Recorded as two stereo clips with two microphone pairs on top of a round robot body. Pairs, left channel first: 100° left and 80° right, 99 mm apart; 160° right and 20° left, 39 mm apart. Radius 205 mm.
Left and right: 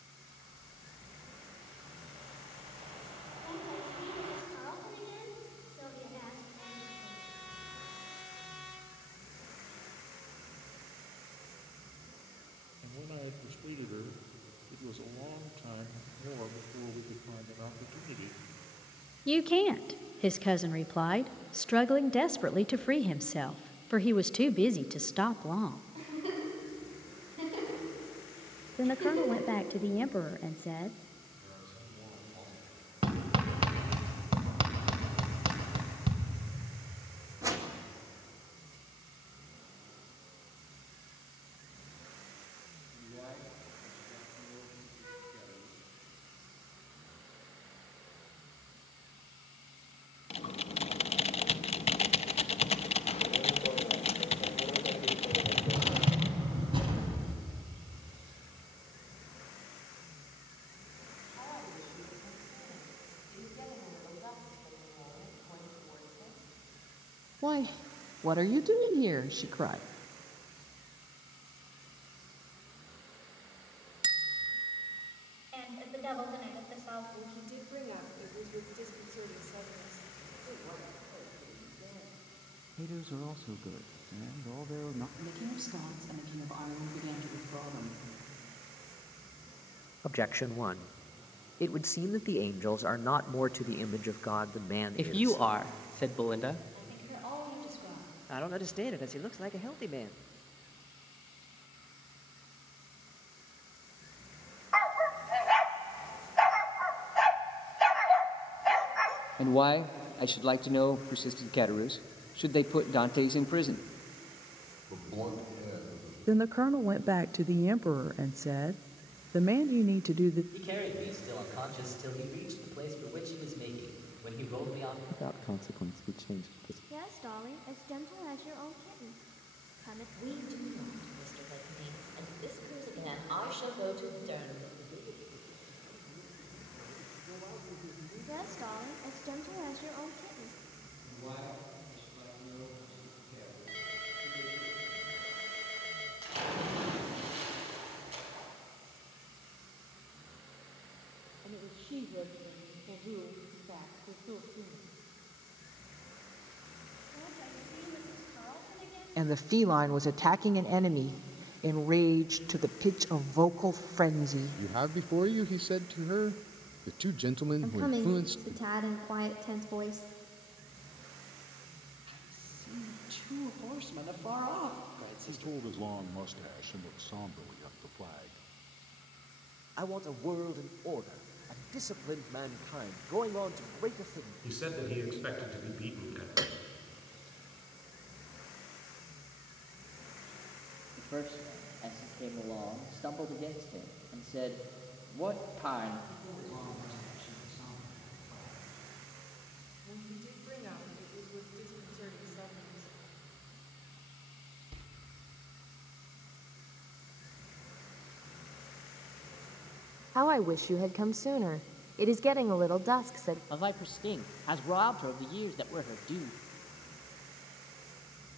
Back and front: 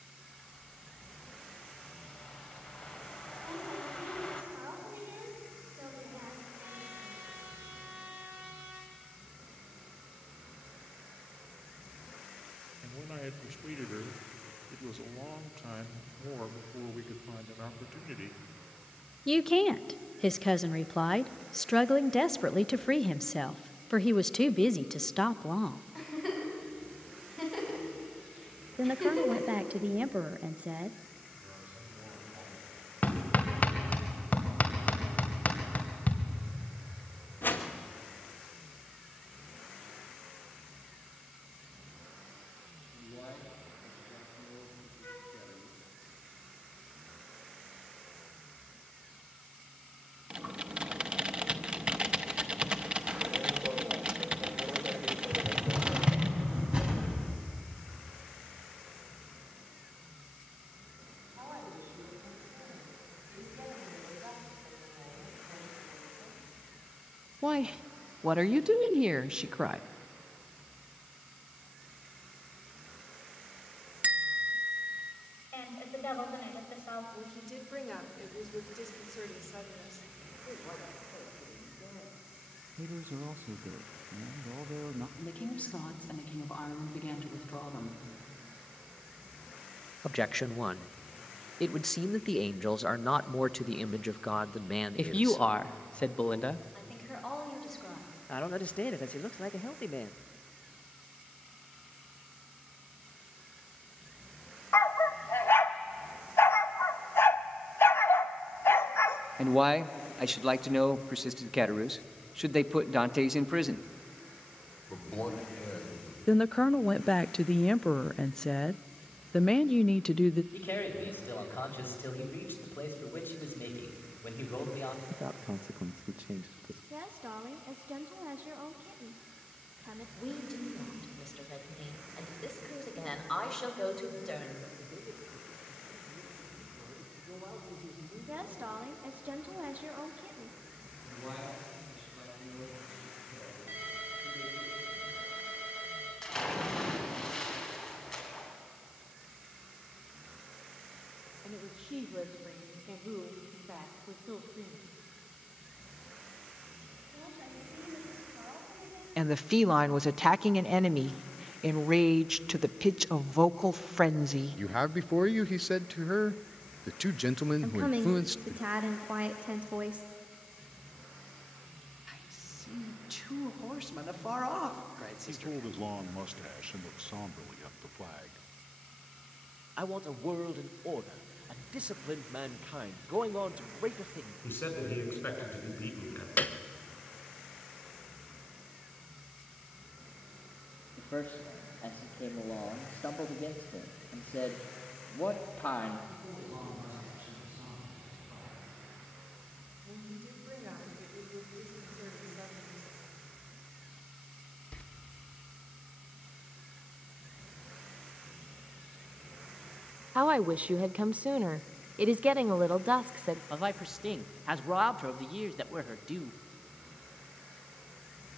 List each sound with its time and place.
0.2 s a bird: 85° right, 4 m
3.4 s a woman speaking: 30° left, 7 m
6.6 s a trumpet: 5° left, 5 m
12.8 s a man speaking: 65° right, 2 m
19.3 s a woman speaking: 175° left, 0.9 m
25.9 s a giggle: 65° right, 6.5 m
28.8 s a woman speaking: 45° left, 1.0 m
31.4 s a man speaking: 25° right, 5.5 m
33.0 s hammering: 110° right, 2.5 m
37.4 s a whoosh: 135° right, 2.5 m
42.9 s a man speaking: 150° right, 9.5 m
45.0 s a flute: 130° right, 4.5 m
50.3 s typing on a keyboard: 85° left, 0.6 m
55.3 s a cupboard door: 40° right, 5 m
61.4 s a woman speaking: 40° left, 5.5 m
67.4 s a woman speaking: 55° right, 0.7 m
74.0 s a bell: 35° right, 0.8 m
75.5 s a woman speaking: 145° right, 5.5 m
77.1 s a woman speaking: 75° right, 3.5 m
80.5 s a woman speaking: 125° right, 4 m
82.8 s a man speaking: 5° right, 0.9 m
85.2 s a woman speaking: 110° right, 3 m
90.0 s a man speaking: 145° left, 0.8 m
95.0 s a man speaking: 175° left, 1.0 m
96.7 s a woman speaking: 75° right, 4.5 m
98.3 s a man speaking: straight behind, 0.8 m
104.7 s a dog barking: 170° right, 0.7 m
109.4 s a man speaking: 110° left, 0.9 m
114.9 s a man speaking: 95° right, 4.5 m
116.3 s a woman speaking: 115° right, 0.7 m
120.5 s a man speaking: 135° right, 4.5 m
125.1 s a man speaking: 60° left, 0.8 m
126.9 s a woman speaking: 15° right, 1.5 m
130.2 s a woman speaking: 80° right, 4.5 m
134.8 s a man speaking: 35° right, 4 m
138.3 s a woman speaking: 20° right, 2.5 m
141.0 s a man speaking: 50° right, 9 m
143.7 s a ringtone: 25° left, 7 m
146.2 s a splash: 80° right, 5.5 m
151.4 s a woman speaking: 60° right, 2.0 m
157.1 s a woman speaking: 25° left, 5.5 m
159.2 s a woman speaking: 65° right, 0.8 m
164.6 s a man speaking: 70° right, 0.6 m
167.6 s a woman speaking: 35° right, 1.4 m
172.1 s a man speaking: 60° right, 2.5 m
175.3 s a man speaking: 45° right, 1.2 m
179.8 s a man speaking: 35° right, 1.1 m
184.4 s a man speaking: 150° right, 5.5 m
186.4 s a piano: 130° right, 1.4 m
191.0 s a man speaking: 155° right, 1.8 m
196.1 s a man speaking: straight ahead, 9 m
199.8 s a woman speaking: straight ahead, 5 m
204.7 s a door slam: 100° right, 1.6 m
210.2 s a woman speaking: 30° right, 0.6 m
213.5 s a man speaking: 105° left, 0.9 m